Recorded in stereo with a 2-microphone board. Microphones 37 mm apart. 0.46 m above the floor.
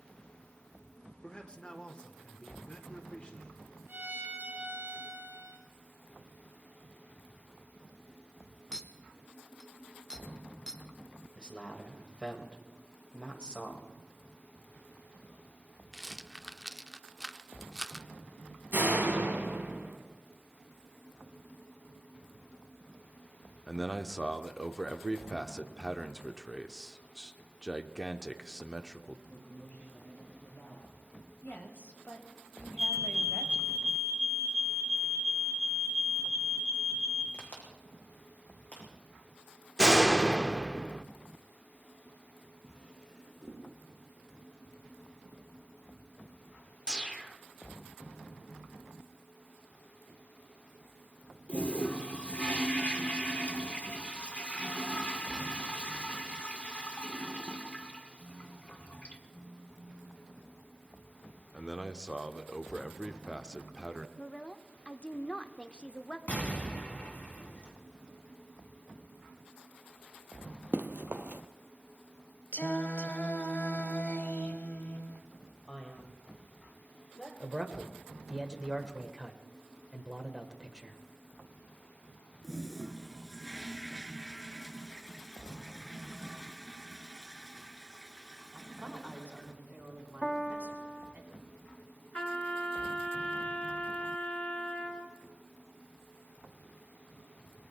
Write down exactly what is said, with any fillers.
Perhaps now also can be better appreciated. This ladder felt, not saw. And then I saw that over every facet patterns were traced. Gigantic, symmetrical. Yes, but we have a record. And then I saw that over every facet pattern... Marilla, I do not think she's a weapon. Time. Ion. Abruptly, the edge of the archway cut and blotted out the picture.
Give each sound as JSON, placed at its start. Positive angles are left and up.
{"t": 1.2, "sound": "a man speaking", "side_deg": 25, "distance_m": 1.4}
{"t": 3.9, "sound": "a violin", "side_deg": -80, "distance_m": 4.0}
{"t": 8.7, "sound": "a clink", "side_deg": 20, "distance_m": 1.0}
{"t": 11.3, "sound": "a man speaking", "side_deg": 25, "distance_m": 2.5}
{"t": 15.9, "sound": "a rattle", "side_deg": 5, "distance_m": 0.6}
{"t": 18.7, "sound": "a door slam", "side_deg": -70, "distance_m": 3.0}
{"t": 23.7, "sound": "a man speaking", "side_deg": 0, "distance_m": 0.8}
{"t": 29.3, "sound": "a man speaking", "side_deg": 70, "distance_m": 4.0}
{"t": 31.4, "sound": "a woman speaking", "side_deg": 60, "distance_m": 2.5}
{"t": 32.8, "sound": "a fire alarm", "side_deg": -20, "distance_m": 3.5}
{"t": 37.3, "sound": "a crack", "side_deg": 55, "distance_m": 4.5}
{"t": 39.8, "sound": "a door slam", "side_deg": 15, "distance_m": 0.6}
{"t": 42.6, "sound": "a drawer", "side_deg": 15, "distance_m": 7.0}
{"t": 46.9, "sound": "a whoosh", "side_deg": -20, "distance_m": 1.1}
{"t": 51.5, "sound": "a toilet flushing", "side_deg": 35, "distance_m": 1.0}
{"t": 58.2, "sound": "a phone buzzing", "side_deg": 50, "distance_m": 5.0}
{"t": 61.5, "sound": "a man speaking", "side_deg": -20, "distance_m": 0.8}
{"t": 64.2, "sound": "a woman speaking", "side_deg": 25, "distance_m": 0.8}
{"t": 66.3, "sound": "an explosion", "side_deg": 50, "distance_m": 3.0}
{"t": 70.7, "sound": "running footsteps", "side_deg": -60, "distance_m": 0.7}
{"t": 72.5, "sound": "singing", "side_deg": 45, "distance_m": 0.7}
{"t": 75.7, "sound": "a man speaking", "side_deg": 35, "distance_m": 1.6}
{"t": 77.4, "sound": "a man speaking", "side_deg": -20, "distance_m": 1.7}
{"t": 82.4, "sound": "a toilet flushing", "side_deg": 10, "distance_m": 1.0}
{"t": 88.5, "sound": "a woman speaking", "side_deg": -45, "distance_m": 4.0}
{"t": 90.2, "sound": "a piano", "side_deg": 5, "distance_m": 0.6}
{"t": 92.1, "sound": "a trumpet", "side_deg": 40, "distance_m": 2.0}